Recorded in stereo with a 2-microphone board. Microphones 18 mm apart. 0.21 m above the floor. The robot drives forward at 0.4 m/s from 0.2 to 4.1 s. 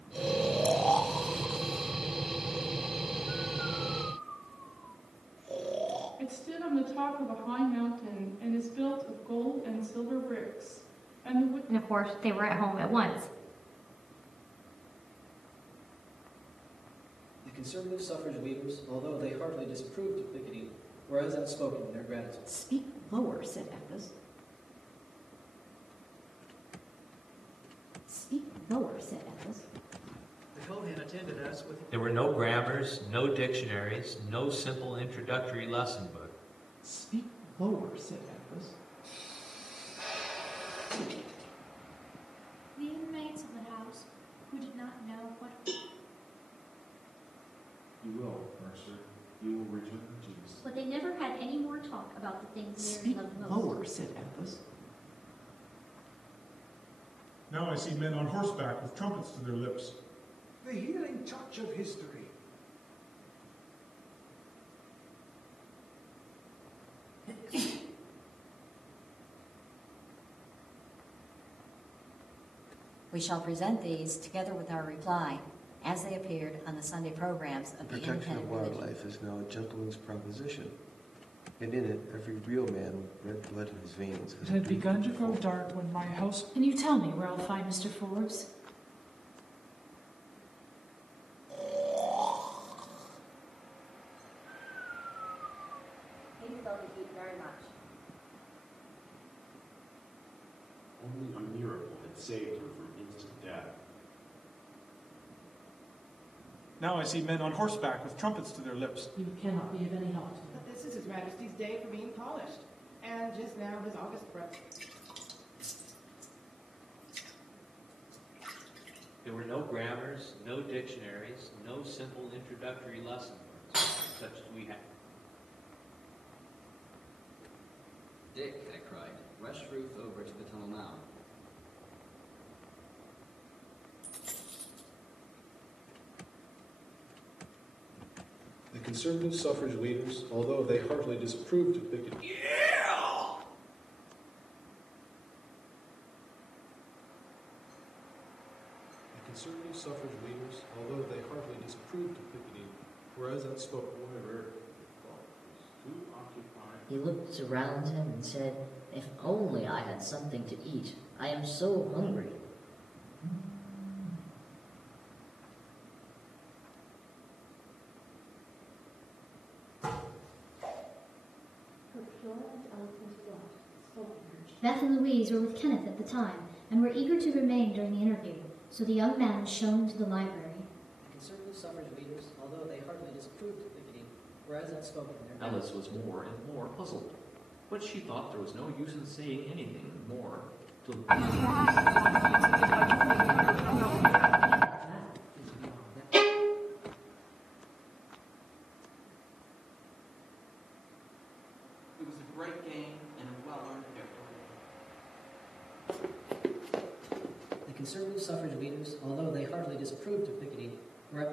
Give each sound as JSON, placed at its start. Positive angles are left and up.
{"t": 0.1, "sound": "snoring", "side_deg": 65, "distance_m": 0.5}
{"t": 6.2, "sound": "a woman speaking", "side_deg": -20, "distance_m": 4.0}
{"t": 11.7, "sound": "a woman speaking", "side_deg": -45, "distance_m": 1.6}
{"t": 17.4, "sound": "a man speaking", "side_deg": -50, "distance_m": 5.0}
{"t": 22.5, "sound": "a woman speaking", "side_deg": -5, "distance_m": 3.0}
{"t": 28.1, "sound": "a woman speaking", "side_deg": -40, "distance_m": 4.5}
{"t": 30.6, "sound": "a man speaking", "side_deg": -15, "distance_m": 1.9}
{"t": 31.9, "sound": "a man speaking", "side_deg": 35, "distance_m": 1.6}
{"t": 36.8, "sound": "a woman speaking", "side_deg": -45, "distance_m": 5.0}
{"t": 39.0, "sound": "a pop", "side_deg": -65, "distance_m": 4.0}
{"t": 42.8, "sound": "a woman speaking", "side_deg": -10, "distance_m": 4.0}
{"t": 45.7, "sound": "a cowbell", "side_deg": -45, "distance_m": 1.3}
{"t": 48.0, "sound": "a man speaking", "side_deg": -80, "distance_m": 5.5}
{"t": 50.6, "sound": "a woman speaking", "side_deg": -80, "distance_m": 6.5}
{"t": 52.8, "sound": "a woman speaking", "side_deg": 0, "distance_m": 1.8}
{"t": 57.5, "sound": "a man speaking", "side_deg": -10, "distance_m": 2.0}
{"t": 60.6, "sound": "a man speaking", "side_deg": -65, "distance_m": 4.0}
{"t": 67.3, "sound": "a sneeze", "side_deg": -55, "distance_m": 4.5}
{"t": 73.1, "sound": "a woman speaking", "side_deg": -15, "distance_m": 1.1}
{"t": 77.8, "sound": "a man speaking", "side_deg": 20, "distance_m": 1.1}
{"t": 84.4, "sound": "a woman speaking", "side_deg": -30, "distance_m": 1.3}
{"t": 86.5, "sound": "a woman speaking", "side_deg": -20, "distance_m": 1.7}
{"t": 91.5, "sound": "snoring", "side_deg": -30, "distance_m": 1.1}
{"t": 96.4, "sound": "a woman speaking", "side_deg": -50, "distance_m": 7.0}
{"t": 101.0, "sound": "a man speaking", "side_deg": -45, "distance_m": 6.5}
{"t": 106.8, "sound": "a man speaking", "side_deg": -15, "distance_m": 1.1}
{"t": 109.2, "sound": "a woman speaking", "side_deg": -65, "distance_m": 3.5}
{"t": 110.5, "sound": "a man speaking", "side_deg": -75, "distance_m": 5.0}
{"t": 114.5, "sound": "dripping", "side_deg": -20, "distance_m": 1.8}
{"t": 119.2, "sound": "a man speaking", "side_deg": -70, "distance_m": 4.0}
{"t": 123.7, "sound": "breaking glass", "side_deg": -85, "distance_m": 6.0}
{"t": 128.3, "sound": "a man speaking", "side_deg": -50, "distance_m": 3.0}
{"t": 134.0, "sound": "a dropped coin", "side_deg": -25, "distance_m": 4.0}
{"t": 138.7, "sound": "a man speaking", "side_deg": 10, "distance_m": 2.5}
{"t": 142.2, "sound": "a shout", "side_deg": -40, "distance_m": 4.5}
{"t": 149.1, "sound": "a man speaking", "side_deg": 20, "distance_m": 1.9}
{"t": 153.9, "sound": "a man speaking", "side_deg": -40, "distance_m": 4.5}
{"t": 156.9, "sound": "a man speaking", "side_deg": -55, "distance_m": 2.5}
{"t": 163.2, "sound": "a phone buzzing", "side_deg": -60, "distance_m": 4.5}
{"t": 169.8, "sound": "dishes clattering", "side_deg": -65, "distance_m": 6.0}
{"t": 171.9, "sound": "a woman speaking", "side_deg": -35, "distance_m": 4.5}
{"t": 174.6, "sound": "a woman speaking", "side_deg": 35, "distance_m": 2.0}
{"t": 181.0, "sound": "a man speaking", "side_deg": -55, "distance_m": 4.0}
{"t": 185.4, "sound": "a man speaking", "side_deg": -25, "distance_m": 3.0}
{"t": 191.1, "sound": "tapping", "side_deg": 10, "distance_m": 0.6}
{"t": 194.8, "sound": "a woman speaking", "side_deg": -60, "distance_m": 3.0}
{"t": 196.1, "sound": "a violin", "side_deg": -85, "distance_m": 1.2}
{"t": 202.0, "sound": "a woman speaking", "side_deg": -40, "distance_m": 6.5}
{"t": 205.9, "sound": "running footsteps", "side_deg": -40, "distance_m": 0.8}
{"t": 207.7, "sound": "a man speaking", "side_deg": 25, "distance_m": 3.0}